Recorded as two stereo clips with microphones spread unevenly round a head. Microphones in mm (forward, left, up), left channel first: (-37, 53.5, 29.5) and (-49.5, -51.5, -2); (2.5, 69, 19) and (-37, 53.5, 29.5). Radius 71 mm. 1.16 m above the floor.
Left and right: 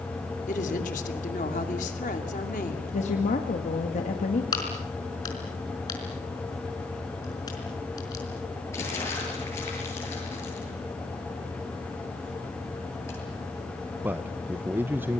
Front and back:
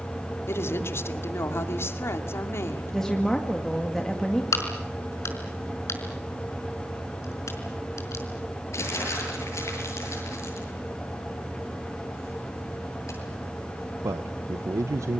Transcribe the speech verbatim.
It is interesting to know how these threads are made. It is remarkable that Eponico Vai, depois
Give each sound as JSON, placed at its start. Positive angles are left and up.
{"t": 0.5, "sound": "a woman speaking", "azimuth_deg": 45, "distance_m": 2.5}
{"t": 2.9, "sound": "a woman speaking", "azimuth_deg": 100, "distance_m": 2.0}
{"t": 4.5, "sound": "a crack", "azimuth_deg": 20, "distance_m": 4.5}
{"t": 8.7, "sound": "crumpling", "azimuth_deg": 10, "distance_m": 9.0}
{"t": 14.0, "sound": "a man speaking", "azimuth_deg": -165, "distance_m": 0.8}